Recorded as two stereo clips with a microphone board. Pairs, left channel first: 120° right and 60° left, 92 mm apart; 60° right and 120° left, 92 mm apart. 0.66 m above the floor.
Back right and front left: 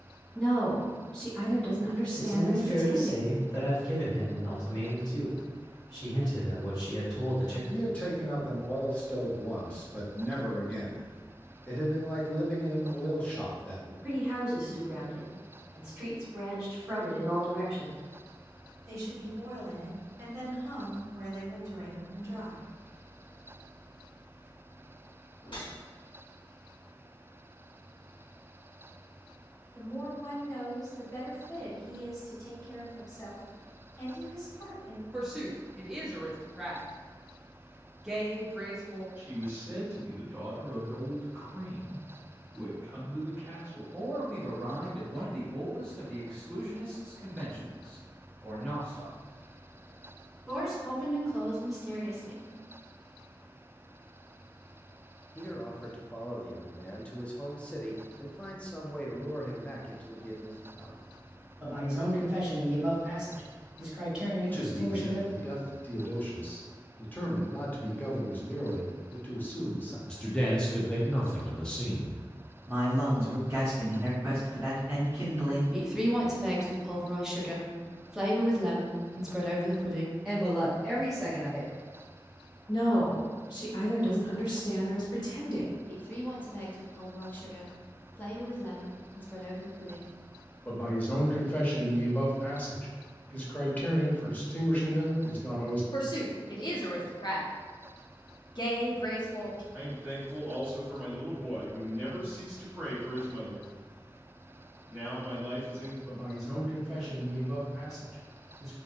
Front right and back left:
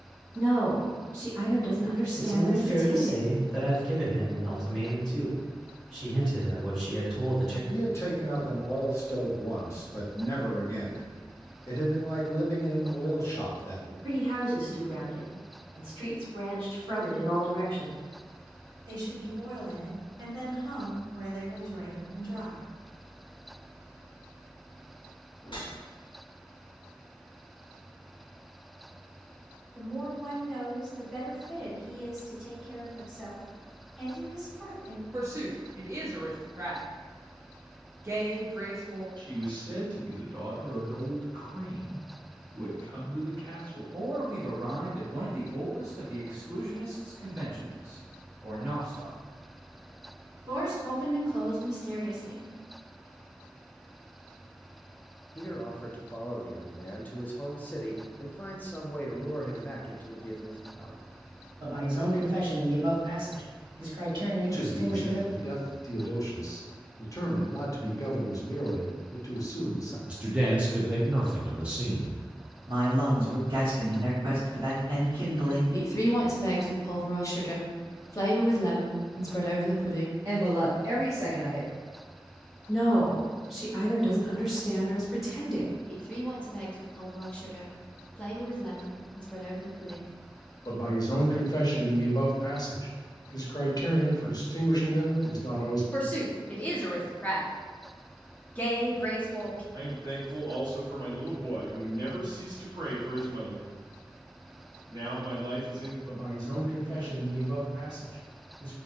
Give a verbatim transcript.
No, she either doesn't It's understand or only is fair to intimidated. say that I've given him an ultimatum too. She hinted at what she had told the chicken. We had taken up an oil stove once, but never again. It had been like living in an oil shop then. Pretty houses stood round it, and streets branched from it in all directions. They should be boiling it and then hung where there was rain and dry. The more one knows, the better fitted he is to take care of himself and do his part in Forsooth, it is aristocratic. Gay, graceful. She was said to be the daughter of an old crane who had come to the castle. Or we've arrived at one of the oldest of the exclusionists' conventions, or Nostoc. Doors opened and closed mysteriously. Peter offered to follow the young man to his home city and find some way to lure him back into the Vietnamese town. But by his own confession in the above passage, his criterion to distinguish the young Theodosius determined not to be governors merely, but to assume the sun. Mister Dance could make nothing of the scene. My lungs were gasping in their quest for that enkindling. Beat three whites of eggs with pulverized sugar. Flavor with lemon and spread over the pudding. And we'll love every second of it. No, she either doesn't understand or is pretending. Beat three whites of eggs with pulverized sugar. Flavor with lemon and spread over the pudding. But by his own confession in the above passage, his criterion for distinguishing them is not always. Forsooth, it is aristocratic. Gay, graceful. I am thankful also for my little boy who never ceased to pray for his mother. Now my life is in. But by his own confession in the above passage, his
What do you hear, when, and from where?
0.3 s a woman speaking: 160° left, 1.2 m
2.1 s a man speaking: 150° right, 1.8 m
7.7 s a man speaking: 65° right, 0.9 m
14.0 s a woman speaking: 135° left, 1.8 m
18.9 s a woman speaking: 100° left, 1.6 m
25.4 s a whoosh: 90° right, 0.8 m
29.7 s a woman speaking: 155° right, 1.9 m
35.1 s a woman speaking: 145° left, 0.6 m
39.2 s a man speaking: 125° left, 1.8 m
43.9 s a man speaking: 160° left, 1.0 m
50.5 s a woman speaking: 150° left, 1.6 m
55.4 s a man speaking: 70° right, 0.5 m
61.6 s a man speaking: 140° left, 1.7 m
64.4 s a man speaking: 65° right, 0.8 m
70.1 s a man speaking: 175° left, 0.5 m
72.7 s a man speaking: 120° left, 1.8 m
75.7 s a woman speaking: 20° right, 0.8 m
80.2 s a woman speaking: 145° left, 1.0 m
82.7 s a woman speaking: 150° right, 1.3 m
85.9 s a woman speaking: 110° right, 0.7 m
90.7 s a man speaking: 55° right, 0.8 m
95.9 s a woman speaking: 130° right, 0.8 m
99.7 s a man speaking: 125° left, 1.3 m
106.0 s a man speaking: 150° left, 1.9 m